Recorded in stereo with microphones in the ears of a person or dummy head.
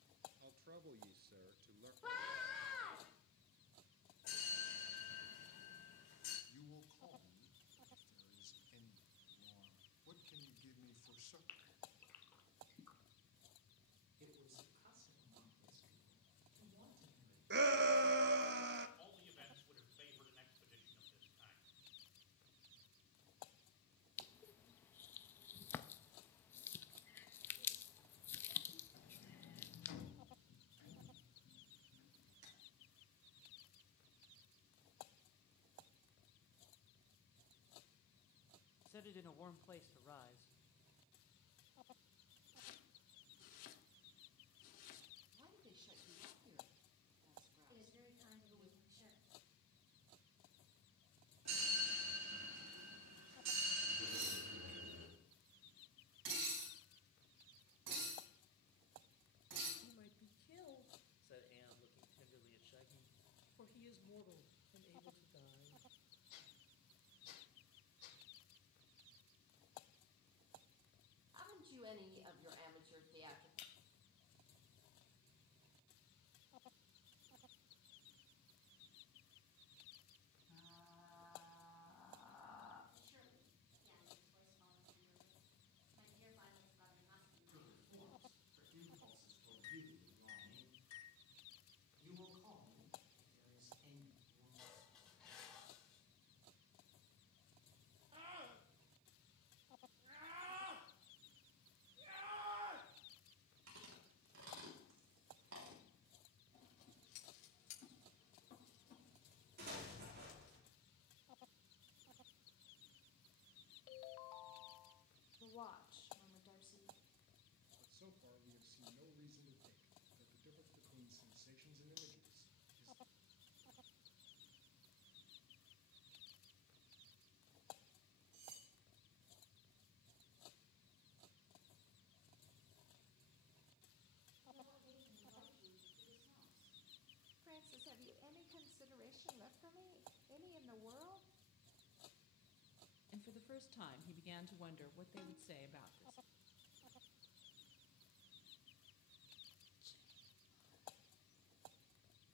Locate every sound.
0.4 s a man speaking: 45° right (ahead or behind), 0.5 m
2.0 s a scream: 5° left (ahead or behind), 3 m
4.2 s a bell: 60° left (ahead or behind), 3.5 m
6.5 s a man speaking: 80° left, 1.7 m
11.5 s a gasp: 10° left (ahead or behind), 2 m
14.2 s a woman speaking: 45° right (ahead or behind), 3.5 m
17.5 s a shout: 55° right (ahead or behind), 1.0 m
19.0 s a man speaking: 5° left (ahead or behind), 5 m
24.2 s crushing: 10° left (ahead or behind), 0.5 m
28.9 s a sliding door: 65° left (ahead or behind), 5.5 m
32.4 s tapping: 65° right (ahead or behind), 2.5 m
38.9 s a man speaking: 15° left (ahead or behind), 0.9 m
42.6 s chopping: 45° left (ahead or behind), 1.5 m
45.3 s a woman speaking: 25° right (ahead or behind), 2 m
47.7 s a woman speaking: 15° right (ahead or behind), 4 m
51.5 s a bell: 75° right (ahead or behind), 2.5 m
54.1 s dishes clattering: 70° right (ahead or behind), 5.5 m
59.8 s a man speaking: 50° left (ahead or behind), 1.4 m
66.3 s a whoosh: 60° left (ahead or behind), 7 m
71.3 s a woman speaking: 20° right (ahead or behind), 1.8 m
73.6 s breaking glass: 70° left (ahead or behind), 3 m
80.5 s frying: centre (ahead or behind), 4.5 m
82.9 s a woman speaking: 20° right (ahead or behind), 9 m
87.5 s a man speaking: 50° right (ahead or behind), 8 m
89.6 s a microwave: 75° left (ahead or behind), 1.9 m
92.0 s a man speaking: 20° right (ahead or behind), 9.5 m
94.6 s dishes clattering: 5° left (ahead or behind), 3.5 m
98.1 s a scream: 30° right (ahead or behind), 1.4 m
103.7 s chewing: 65° right (ahead or behind), 3 m
106.5 s scissors: 45° left (ahead or behind), 5.5 m
109.6 s an explosion: 45° right (ahead or behind), 3 m
113.9 s a ringtone: 20° left (ahead or behind), 0.6 m
115.4 s a woman speaking: 25° left (ahead or behind), 1.7 m
117.8 s a man speaking: 50° right (ahead or behind), 1.6 m
122.0 s cutlery clinking: 20° left (ahead or behind), 0.6 m
128.3 s cutlery clinking: 75° right (ahead or behind), 2.5 m
134.4 s a woman speaking: 40° right (ahead or behind), 3.5 m
137.4 s a woman speaking: 10° right (ahead or behind), 1.0 m
143.1 s a woman speaking: 40° left (ahead or behind), 0.9 m
145.2 s a snare drum: 5° left (ahead or behind), 1.4 m
149.8 s whispering: 20° left (ahead or behind), 2 m